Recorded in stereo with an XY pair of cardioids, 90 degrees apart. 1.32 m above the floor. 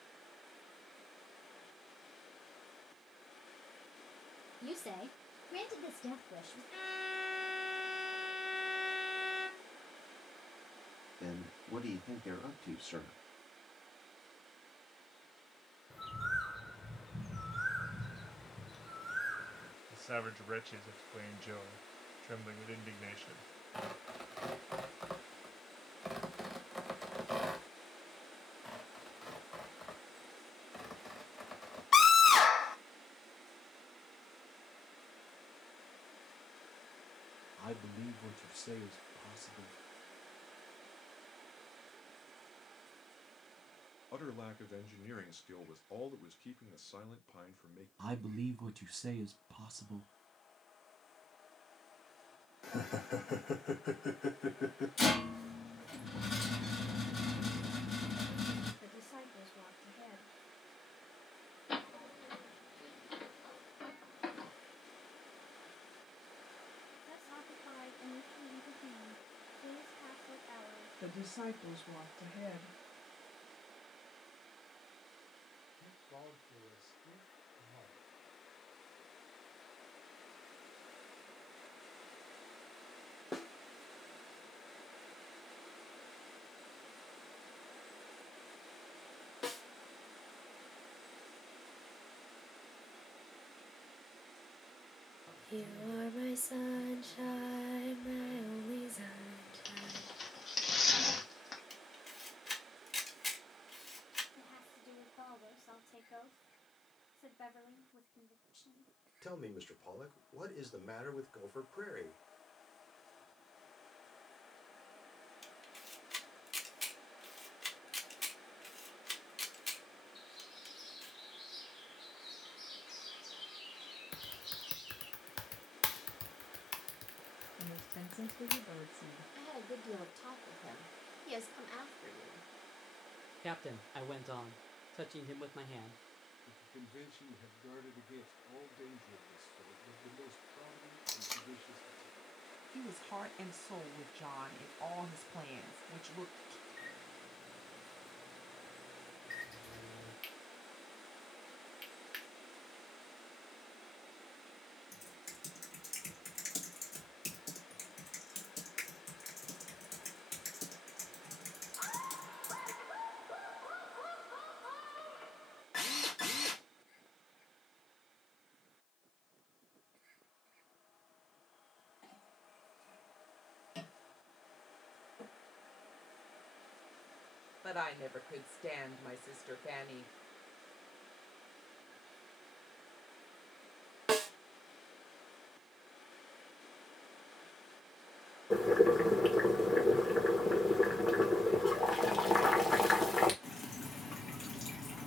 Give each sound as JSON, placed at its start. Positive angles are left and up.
{"t": 4.6, "sound": "a woman speaking", "azimuth_deg": 0, "distance_m": 1.1}
{"t": 6.7, "sound": "a violin", "azimuth_deg": 25, "distance_m": 0.6}
{"t": 11.2, "sound": "a man speaking", "azimuth_deg": 55, "distance_m": 1.7}
{"t": 15.9, "sound": "a bird", "azimuth_deg": 10, "distance_m": 1.1}
{"t": 19.9, "sound": "a man speaking", "azimuth_deg": -15, "distance_m": 0.9}
{"t": 23.7, "sound": "tearing paper", "azimuth_deg": 0, "distance_m": 1.1}
{"t": 28.6, "sound": "tearing paper", "azimuth_deg": 20, "distance_m": 1.7}
{"t": 31.9, "sound": "a scream", "azimuth_deg": 55, "distance_m": 0.7}
{"t": 37.6, "sound": "a man speaking", "azimuth_deg": 65, "distance_m": 1.2}
{"t": 44.1, "sound": "a man speaking", "azimuth_deg": 50, "distance_m": 1.0}
{"t": 48.0, "sound": "a man speaking", "azimuth_deg": -40, "distance_m": 0.8}
{"t": 52.6, "sound": "laughter", "azimuth_deg": 65, "distance_m": 1.1}
{"t": 55.0, "sound": "a rattle", "azimuth_deg": 50, "distance_m": 2.0}
{"t": 58.8, "sound": "a woman speaking", "azimuth_deg": 45, "distance_m": 1.3}
{"t": 61.7, "sound": "a door slam", "azimuth_deg": 45, "distance_m": 1.3}
{"t": 67.1, "sound": "a woman speaking", "azimuth_deg": 55, "distance_m": 0.9}
{"t": 71.0, "sound": "a woman speaking", "azimuth_deg": 50, "distance_m": 1.6}
{"t": 75.8, "sound": "a man speaking", "azimuth_deg": 70, "distance_m": 2.5}
{"t": 83.3, "sound": "a snare drum", "azimuth_deg": 25, "distance_m": 1.3}
{"t": 89.4, "sound": "a snare drum", "azimuth_deg": 40, "distance_m": 1.7}
{"t": 95.3, "sound": "singing", "azimuth_deg": -10, "distance_m": 0.9}
{"t": 99.7, "sound": "tearing paper", "azimuth_deg": 50, "distance_m": 1.0}
{"t": 101.7, "sound": "a camera shutter", "azimuth_deg": 25, "distance_m": 1.8}
{"t": 104.4, "sound": "a woman speaking", "azimuth_deg": 70, "distance_m": 2.0}
{"t": 109.2, "sound": "a man speaking", "azimuth_deg": 25, "distance_m": 1.8}
{"t": 115.4, "sound": "a camera shutter", "azimuth_deg": 15, "distance_m": 1.0}
{"t": 120.2, "sound": "a bird", "azimuth_deg": 70, "distance_m": 2.5}
{"t": 124.1, "sound": "typing on a keyboard", "azimuth_deg": 70, "distance_m": 0.5}
{"t": 127.6, "sound": "a woman speaking", "azimuth_deg": 65, "distance_m": 0.8}
{"t": 129.3, "sound": "a woman speaking", "azimuth_deg": 30, "distance_m": 1.4}
{"t": 133.4, "sound": "a man speaking", "azimuth_deg": -5, "distance_m": 0.8}
{"t": 136.5, "sound": "a man speaking", "azimuth_deg": 70, "distance_m": 1.4}
{"t": 141.1, "sound": "tape being pulled", "azimuth_deg": 30, "distance_m": 0.9}
{"t": 142.7, "sound": "a woman speaking", "azimuth_deg": -10, "distance_m": 1.0}
{"t": 146.7, "sound": "a microwave", "azimuth_deg": 70, "distance_m": 2.5}
{"t": 150.2, "sound": "cutlery clinking", "azimuth_deg": 15, "distance_m": 1.2}
{"t": 154.9, "sound": "typing on a keyboard", "azimuth_deg": 45, "distance_m": 1.8}
{"t": 161.8, "sound": "laughter", "azimuth_deg": 40, "distance_m": 1.9}
{"t": 165.7, "sound": "a drill", "azimuth_deg": 60, "distance_m": 1.9}
{"t": 172.0, "sound": "a clink", "azimuth_deg": 70, "distance_m": 1.7}
{"t": 177.6, "sound": "a woman speaking", "azimuth_deg": 20, "distance_m": 1.5}
{"t": 184.1, "sound": "a snare drum", "azimuth_deg": -55, "distance_m": 0.6}
{"t": 188.5, "sound": "boiling", "azimuth_deg": 20, "distance_m": 1.3}
{"t": 193.4, "sound": "dripping", "azimuth_deg": 55, "distance_m": 1.6}